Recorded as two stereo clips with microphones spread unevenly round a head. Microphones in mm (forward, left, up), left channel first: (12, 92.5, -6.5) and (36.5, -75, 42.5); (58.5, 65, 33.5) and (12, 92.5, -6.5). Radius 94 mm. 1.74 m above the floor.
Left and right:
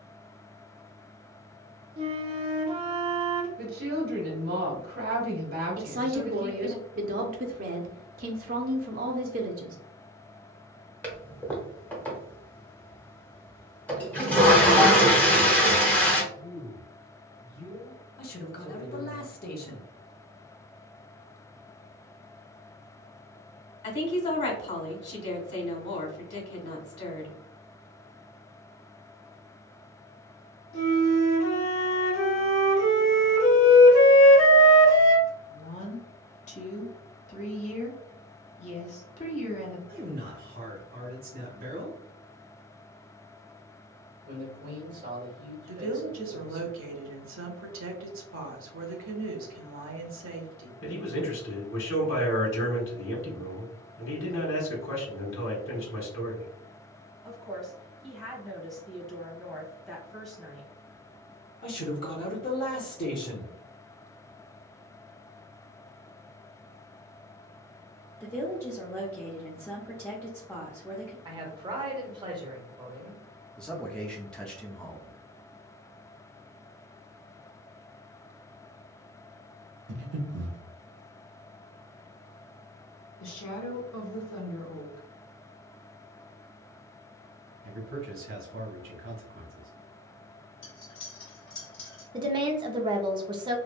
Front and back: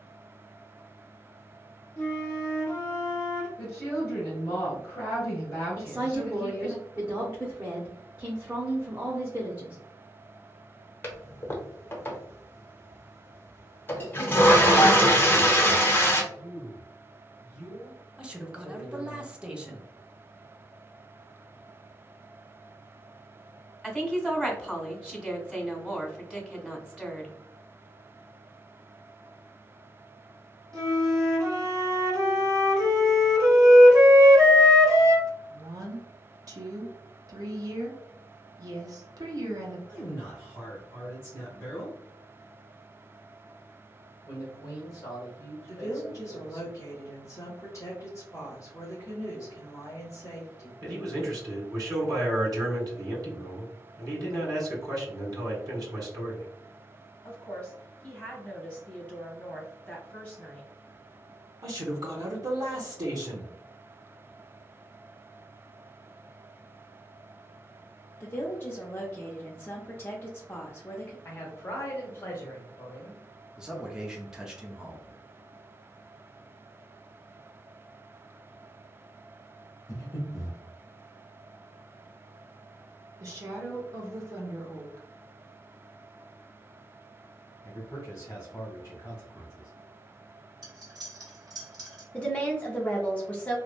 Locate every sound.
2.0 s a flute: 45° right, 0.6 m
3.6 s a woman speaking: 70° right, 1.5 m
5.8 s a woman speaking: 120° right, 0.6 m
11.0 s a toilet flushing: 15° left, 0.8 m
16.3 s a man speaking: 60° left, 1.6 m
18.2 s a man speaking: 60° left, 0.8 m
23.8 s a woman speaking: 70° left, 1.3 m
30.7 s a flute: 120° left, 1.3 m
35.5 s a woman speaking: 130° left, 0.6 m
39.9 s a man speaking: 60° right, 1.6 m
44.3 s a man speaking: 40° right, 1.1 m
45.7 s a woman speaking: 95° right, 0.8 m
50.8 s a man speaking: 125° left, 1.2 m
57.2 s a woman speaking: straight ahead, 1.1 m
61.6 s a man speaking: 140° left, 0.6 m
68.2 s a woman speaking: 20° left, 0.6 m
71.2 s a man speaking: 25° right, 1.0 m
73.6 s a man speaking: 15° right, 0.6 m
79.9 s breathing: 65° right, 0.6 m
83.2 s a woman speaking: 115° left, 0.7 m
87.6 s a man speaking: 105° right, 1.4 m
90.6 s cutlery clinking: 125° left, 1.5 m
92.1 s a woman speaking: 35° right, 0.5 m